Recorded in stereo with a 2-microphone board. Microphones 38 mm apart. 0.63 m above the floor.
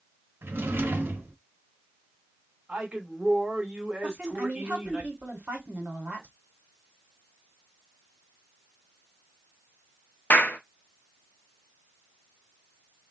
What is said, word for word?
I could roar you as Fucking, I mean, helping like... people and fighting and all that.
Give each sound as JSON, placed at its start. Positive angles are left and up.
{"t": 0.4, "sound": "a drawer", "side_deg": -70, "distance_m": 0.7}
{"t": 2.7, "sound": "a man speaking", "side_deg": -15, "distance_m": 1.3}
{"t": 4.0, "sound": "a woman speaking", "side_deg": -45, "distance_m": 1.4}
{"t": 10.3, "sound": "a clap", "side_deg": 55, "distance_m": 0.5}